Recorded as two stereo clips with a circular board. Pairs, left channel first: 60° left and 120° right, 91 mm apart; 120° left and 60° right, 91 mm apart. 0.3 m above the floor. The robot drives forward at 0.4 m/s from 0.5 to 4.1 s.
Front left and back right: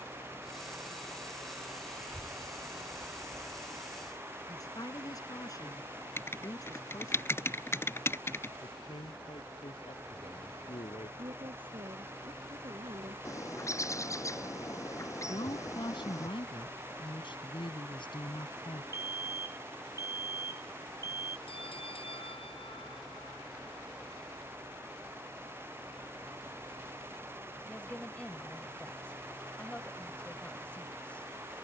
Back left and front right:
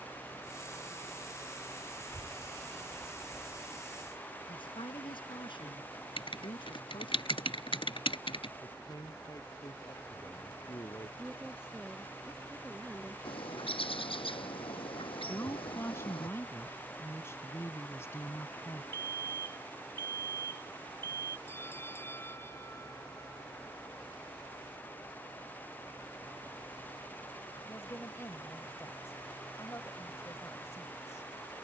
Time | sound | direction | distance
1.9 | a child speaking | 100° right | ?
4.5 | a woman speaking | 105° left | ?
6.2 | writing | 120° left | ?
8.6 | a man speaking | 70° left | ?
11.2 | a woman speaking | 140° right | ?
13.2 | a bird | 115° left | ?
15.3 | a woman speaking | 65° left | ?
18.9 | a fire alarm | 70° left | ?
21.5 | a bell | 55° left | ?
27.7 | a woman speaking | 120° left | ?